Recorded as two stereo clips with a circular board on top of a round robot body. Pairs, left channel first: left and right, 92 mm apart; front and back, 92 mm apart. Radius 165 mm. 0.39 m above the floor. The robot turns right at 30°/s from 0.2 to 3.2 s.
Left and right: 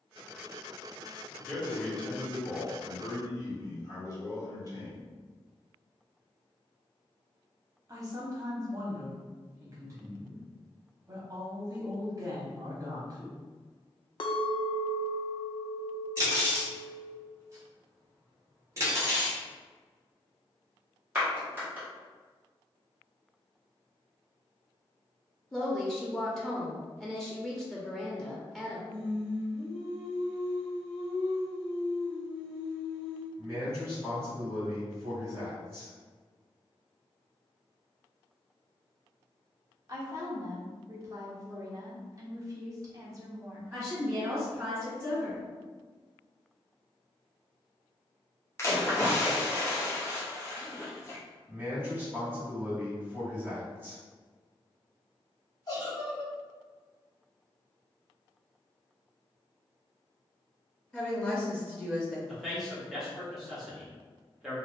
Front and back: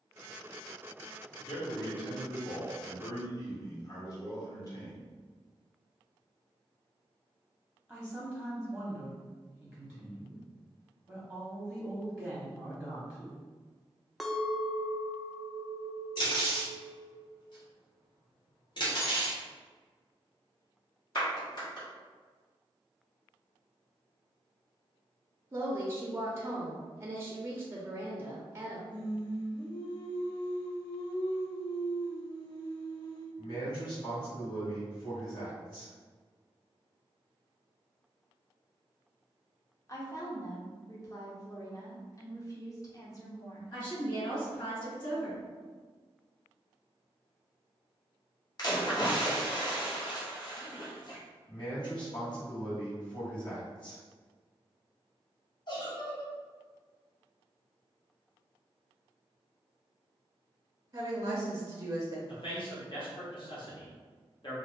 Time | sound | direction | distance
1.4 | a man speaking | 10° right | 1.6 m
7.9 | a man speaking | 100° right | 1.1 m
14.2 | a clink | 90° left | 0.5 m
16.2 | cutlery clinking | 35° right | 1.2 m
21.1 | a clap | 25° right | 1.5 m
25.5 | a woman speaking | 170° left | 0.8 m
28.9 | singing | 25° right | 1.7 m
33.4 | a man speaking | 35° right | 1.9 m
39.9 | a woman speaking | 45° right | 1.2 m
43.7 | a woman speaking | 30° right | 1.9 m
48.6 | a splash | 35° left | 1.2 m
51.5 | a man speaking | 20° right | 2.0 m
55.7 | a giggle | 40° left | 1.4 m
60.9 | a woman speaking | 165° left | 0.9 m
62.3 | a man speaking | 5° right | 1.7 m